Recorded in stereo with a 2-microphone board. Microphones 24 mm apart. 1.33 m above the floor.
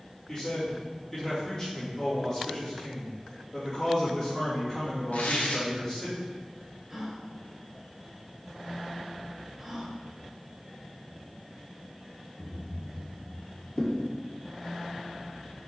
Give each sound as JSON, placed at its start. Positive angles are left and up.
{"t": 0.3, "sound": "a man speaking", "side_deg": 20, "distance_m": 2.5}
{"t": 5.1, "sound": "tearing paper", "side_deg": 80, "distance_m": 1.1}
{"t": 6.9, "sound": "a gasp", "side_deg": -10, "distance_m": 2.5}
{"t": 12.4, "sound": "a thud", "side_deg": 30, "distance_m": 1.4}
{"t": 13.8, "sound": "a thud", "side_deg": 50, "distance_m": 1.2}